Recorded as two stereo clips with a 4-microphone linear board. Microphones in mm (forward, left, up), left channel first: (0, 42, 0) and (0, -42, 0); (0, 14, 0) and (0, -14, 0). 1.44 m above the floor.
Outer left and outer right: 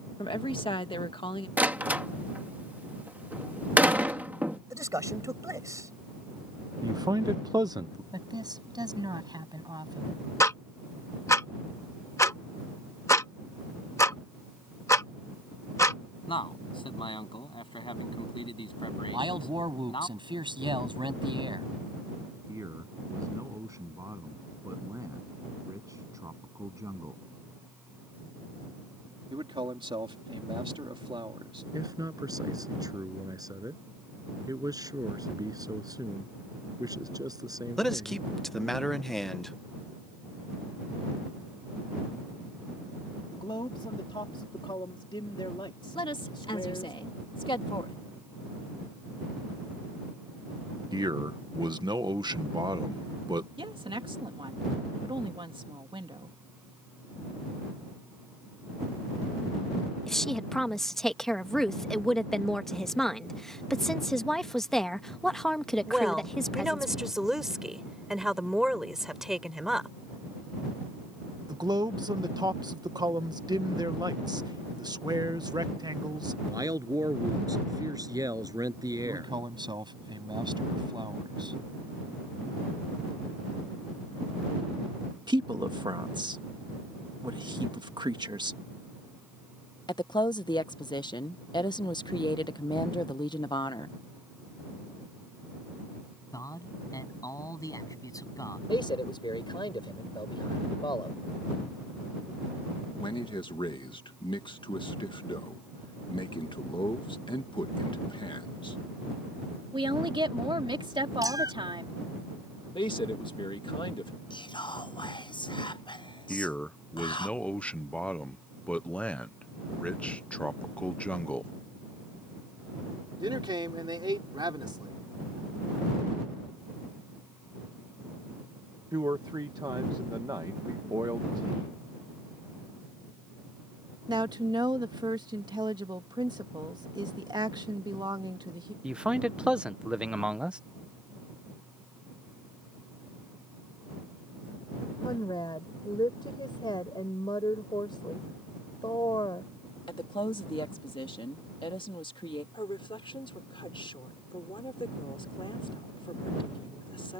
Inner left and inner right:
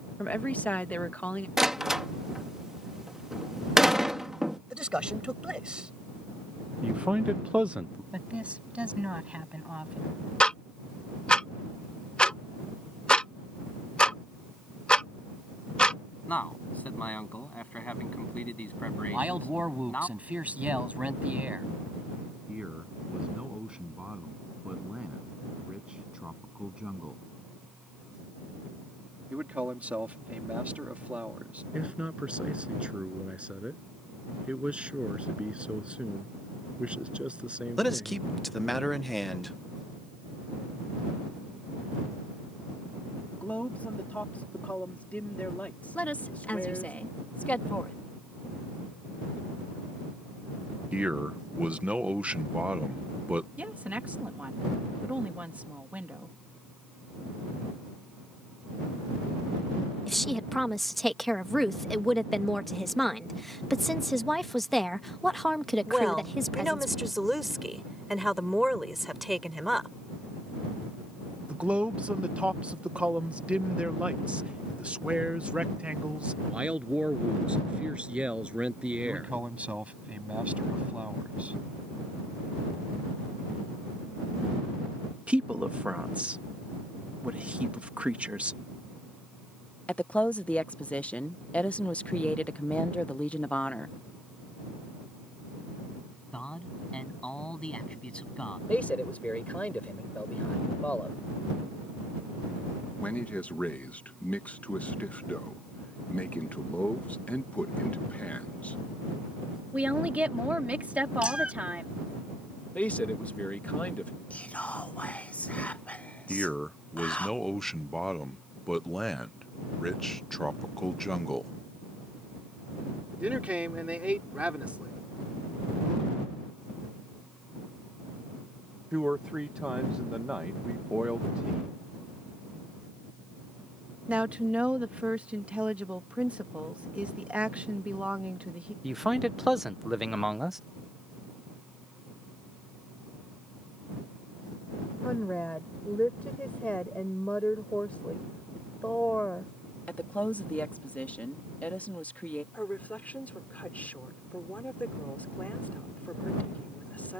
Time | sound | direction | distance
0.2 | a woman speaking | 85° left | ?
1.6 | a door slam | 20° right (ahead or behind) | ?
4.7 | a man speaking | 40° right (ahead or behind) | ?
6.8 | a man speaking | 50° right (ahead or behind) | ?
8.1 | a woman speaking | 55° right (ahead or behind) | ?
10.4 | ticking | 35° left (ahead or behind) | ?
16.3 | a man speaking | 85° left | ?
19.1 | a man speaking | 70° right (ahead or behind) | ?
22.5 | a man speaking | 40° right (ahead or behind) | ?
29.3 | a man speaking | 80° right | ?
31.7 | a man speaking | 50° right (ahead or behind) | ?
37.8 | a man speaking | 5° left (ahead or behind) | ?
43.3 | a man speaking | 85° left | ?
46.0 | a woman speaking | 80° left | ?
50.9 | a man speaking | 55° right (ahead or behind) | ?
53.6 | a woman speaking | 80° right | ?
60.1 | a woman speaking | 5° left (ahead or behind) | ?
65.9 | a woman speaking | 5° right (ahead or behind) | ?
71.5 | a man speaking | 55° right (ahead or behind) | ?
76.5 | a man speaking | 45° right (ahead or behind) | ?
79.0 | a man speaking | 65° right (ahead or behind) | ?
85.3 | a woman speaking | 60° right (ahead or behind) | ?
89.9 | a woman speaking | 60° left (ahead or behind) | ?
96.3 | a man speaking | 40° left (ahead or behind) | ?
98.7 | a man speaking | 65° left (ahead or behind) | ?
103.0 | a man speaking | 75° left (ahead or behind) | ?
109.7 | a woman speaking | 75° right (ahead or behind) | ?
111.2 | a cat meowing | 45° right (ahead or behind) | ?
112.8 | a man speaking | 75° left (ahead or behind) | ?
114.3 | whispering | 70° left (ahead or behind) | ?
116.3 | a man speaking | 15° left (ahead or behind) | ?
123.2 | a man speaking | 65° right (ahead or behind) | ?
128.9 | a man speaking | 50° right (ahead or behind) | ?
134.1 | a woman speaking | 60° right (ahead or behind) | ?
138.8 | a man speaking | 15° right (ahead or behind) | ?
145.0 | a woman speaking | 60° left (ahead or behind) | ?
149.9 | a woman speaking | 80° left | ?
152.5 | a woman speaking | 85° left | ?